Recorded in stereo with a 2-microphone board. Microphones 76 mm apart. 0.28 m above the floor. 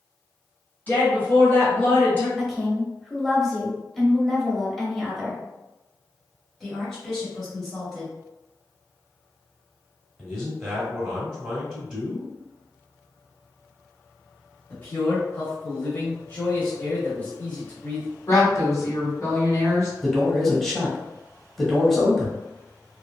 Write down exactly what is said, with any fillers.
Dead before that blood and took... A king who loves you and will never love any other. The Archbishop was consulted. And isn't that what I'm trying to do? The pure, healthful, living, joyous air that was easy to breathe. Raptos, you rebellionaires. The door isn't shut. The door's open.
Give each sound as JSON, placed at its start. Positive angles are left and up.
{"t": 0.9, "sound": "a woman speaking", "side_deg": 25, "distance_m": 1.7}
{"t": 2.4, "sound": "a woman speaking", "side_deg": 0, "distance_m": 0.9}
{"t": 6.6, "sound": "a woman speaking", "side_deg": 5, "distance_m": 1.2}
{"t": 10.2, "sound": "a man speaking", "side_deg": -5, "distance_m": 1.1}
{"t": 14.7, "sound": "a man speaking", "side_deg": 20, "distance_m": 0.9}
{"t": 18.3, "sound": "a woman speaking", "side_deg": 40, "distance_m": 1.5}
{"t": 20.0, "sound": "a man speaking", "side_deg": 0, "distance_m": 1.0}